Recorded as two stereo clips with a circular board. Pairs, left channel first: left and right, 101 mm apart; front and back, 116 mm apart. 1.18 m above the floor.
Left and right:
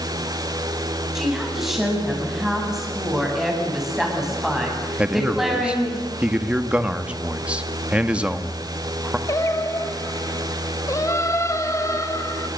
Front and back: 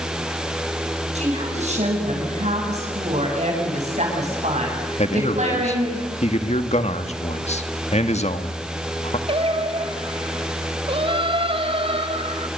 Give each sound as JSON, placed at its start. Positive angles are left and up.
{"t": 1.1, "sound": "a woman speaking", "azimuth_deg": -175, "distance_m": 8.5}
{"t": 5.0, "sound": "a man speaking", "azimuth_deg": -10, "distance_m": 1.5}
{"t": 9.3, "sound": "singing", "azimuth_deg": 145, "distance_m": 1.5}